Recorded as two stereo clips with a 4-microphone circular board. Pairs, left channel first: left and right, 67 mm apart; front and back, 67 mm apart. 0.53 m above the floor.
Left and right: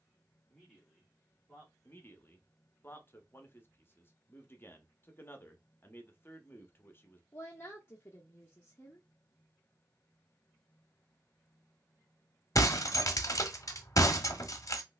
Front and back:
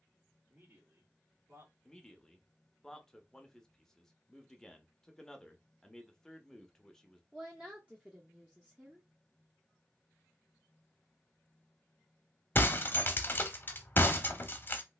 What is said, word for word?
Immediately, Blount, immediately, Blount took one of his pieces, moved again, took another, and made the third move to which he was... Why not, if it amuses him?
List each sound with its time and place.
0.5 s a man speaking: 165° left, 1.5 m
1.9 s a man speaking: 75° left, 0.8 m
7.3 s a woman speaking: 120° left, 0.7 m
12.6 s breaking glass: 60° left, 0.7 m